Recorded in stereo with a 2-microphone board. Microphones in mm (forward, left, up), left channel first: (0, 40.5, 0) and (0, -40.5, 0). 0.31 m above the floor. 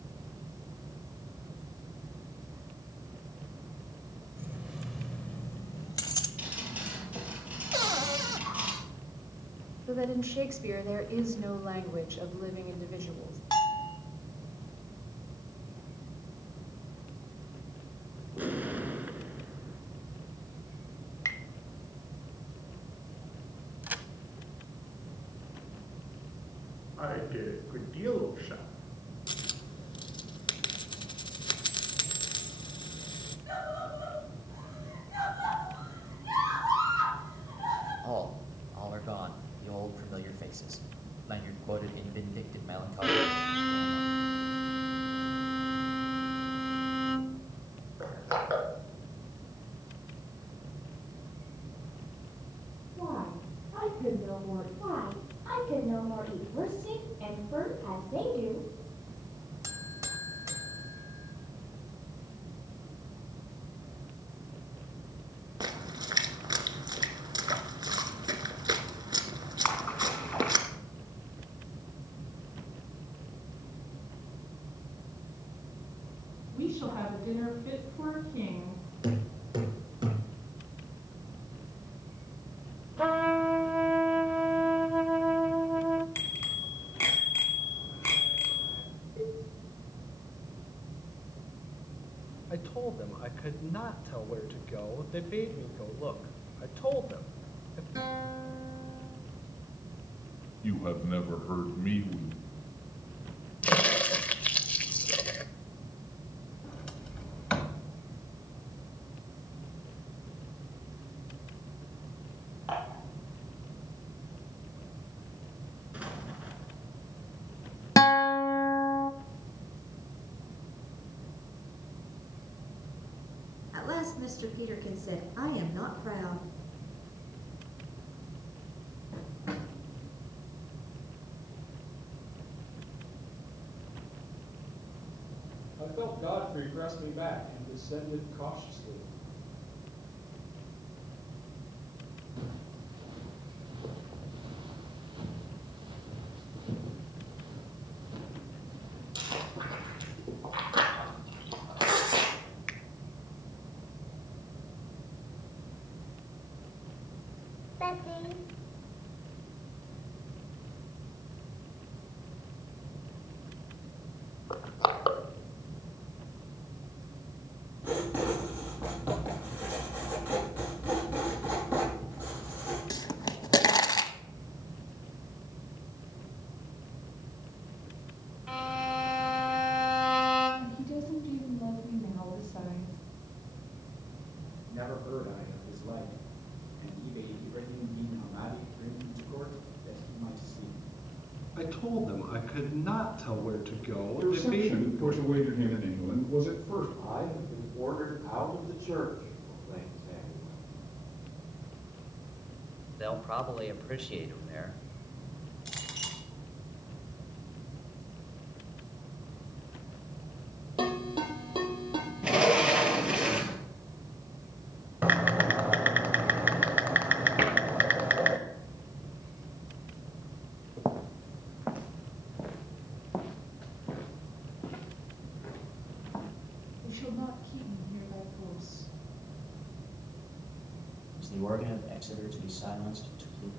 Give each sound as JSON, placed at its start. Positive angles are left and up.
{"t": 4.4, "sound": "keys jangling", "side_deg": -30, "distance_m": 1.0}
{"t": 6.4, "sound": "dripping", "side_deg": -15, "distance_m": 3.5}
{"t": 7.7, "sound": "a cupboard door", "side_deg": -55, "distance_m": 0.8}
{"t": 9.9, "sound": "a woman speaking", "side_deg": -35, "distance_m": 1.5}
{"t": 13.5, "sound": "a bell", "side_deg": 55, "distance_m": 0.9}
{"t": 18.4, "sound": "an explosion", "side_deg": -20, "distance_m": 0.8}
{"t": 21.2, "sound": "tapping", "side_deg": 40, "distance_m": 0.8}
{"t": 23.8, "sound": "a crack", "side_deg": -20, "distance_m": 0.7}
{"t": 27.0, "sound": "a man speaking", "side_deg": -15, "distance_m": 4.5}
{"t": 29.3, "sound": "a dropped coin", "side_deg": 80, "distance_m": 0.6}
{"t": 33.5, "sound": "a scream", "side_deg": -45, "distance_m": 7.0}
{"t": 38.0, "sound": "a man speaking", "side_deg": -40, "distance_m": 1.7}
{"t": 43.0, "sound": "a violin", "side_deg": 0, "distance_m": 0.7}
{"t": 48.0, "sound": "crushing", "side_deg": -35, "distance_m": 4.0}
{"t": 53.0, "sound": "a woman speaking", "side_deg": -30, "distance_m": 8.0}
{"t": 54.8, "sound": "a woman speaking", "side_deg": -20, "distance_m": 8.0}
{"t": 59.6, "sound": "a buzzer", "side_deg": -40, "distance_m": 1.5}
{"t": 65.6, "sound": "a splash", "side_deg": -55, "distance_m": 1.2}
{"t": 69.7, "sound": "a splash", "side_deg": 20, "distance_m": 3.0}
{"t": 76.5, "sound": "a woman speaking", "side_deg": -30, "distance_m": 3.0}
{"t": 79.0, "sound": "knocking", "side_deg": -60, "distance_m": 4.0}
{"t": 83.0, "sound": "a trumpet", "side_deg": -15, "distance_m": 0.6}
{"t": 86.2, "sound": "a bicycle bell", "side_deg": 30, "distance_m": 2.0}
{"t": 89.2, "sound": "a cowbell", "side_deg": -35, "distance_m": 5.5}
{"t": 92.5, "sound": "a man speaking", "side_deg": 20, "distance_m": 1.0}
{"t": 98.0, "sound": "a guitar", "side_deg": -45, "distance_m": 2.5}
{"t": 100.6, "sound": "a man speaking", "side_deg": 15, "distance_m": 1.6}
{"t": 103.6, "sound": "a crack", "side_deg": 20, "distance_m": 0.8}
{"t": 106.6, "sound": "a sliding door", "side_deg": 10, "distance_m": 1.7}
{"t": 112.7, "sound": "dishes clattering", "side_deg": -20, "distance_m": 6.5}
{"t": 115.9, "sound": "an explosion", "side_deg": -15, "distance_m": 2.5}
{"t": 118.0, "sound": "a guitar", "side_deg": 45, "distance_m": 0.6}
{"t": 123.7, "sound": "a woman speaking", "side_deg": -40, "distance_m": 3.0}
{"t": 129.1, "sound": "a drawer", "side_deg": -30, "distance_m": 8.5}
{"t": 135.8, "sound": "a man speaking", "side_deg": -50, "distance_m": 6.5}
{"t": 142.4, "sound": "footsteps", "side_deg": -55, "distance_m": 2.5}
{"t": 149.2, "sound": "chewing", "side_deg": -65, "distance_m": 2.5}
{"t": 152.7, "sound": "a finger snap", "side_deg": 15, "distance_m": 1.0}
{"t": 157.8, "sound": "a child speaking", "side_deg": 15, "distance_m": 0.8}
{"t": 164.5, "sound": "crushing", "side_deg": 80, "distance_m": 0.9}
{"t": 167.8, "sound": "writing", "side_deg": -20, "distance_m": 8.0}
{"t": 172.9, "sound": "a pop", "side_deg": 55, "distance_m": 0.9}
{"t": 178.5, "sound": "a violin", "side_deg": -10, "distance_m": 2.5}
{"t": 180.6, "sound": "a woman speaking", "side_deg": 25, "distance_m": 2.0}
{"t": 184.7, "sound": "a man speaking", "side_deg": -45, "distance_m": 5.5}
{"t": 191.6, "sound": "a man speaking", "side_deg": 15, "distance_m": 3.0}
{"t": 194.2, "sound": "a man speaking", "side_deg": -25, "distance_m": 8.0}
{"t": 197.0, "sound": "a man speaking", "side_deg": -35, "distance_m": 9.5}
{"t": 203.0, "sound": "a man speaking", "side_deg": -5, "distance_m": 1.3}
{"t": 205.7, "sound": "a clink", "side_deg": 5, "distance_m": 3.0}
{"t": 210.8, "sound": "a ringtone", "side_deg": -75, "distance_m": 3.5}
{"t": 212.2, "sound": "a sliding door", "side_deg": -10, "distance_m": 2.0}
{"t": 215.0, "sound": "typing on a keyboard", "side_deg": -25, "distance_m": 1.2}
{"t": 217.4, "sound": "a cupboard door", "side_deg": -30, "distance_m": 2.5}
{"t": 220.8, "sound": "footsteps", "side_deg": -45, "distance_m": 1.2}
{"t": 226.8, "sound": "a woman speaking", "side_deg": -40, "distance_m": 4.5}
{"t": 231.2, "sound": "a man speaking", "side_deg": -5, "distance_m": 8.5}